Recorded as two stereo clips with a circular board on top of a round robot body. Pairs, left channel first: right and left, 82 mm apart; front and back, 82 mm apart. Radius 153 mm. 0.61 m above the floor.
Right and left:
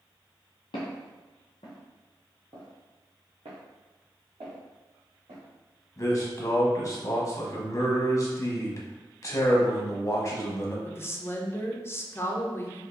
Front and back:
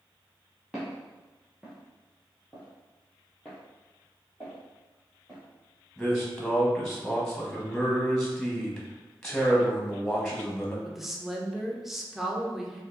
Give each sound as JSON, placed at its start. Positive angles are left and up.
{"t": 0.7, "sound": "footsteps", "azimuth_deg": -95, "distance_m": 1.0}
{"t": 6.0, "sound": "a man speaking", "azimuth_deg": -80, "distance_m": 1.1}
{"t": 10.8, "sound": "a woman speaking", "azimuth_deg": -95, "distance_m": 0.7}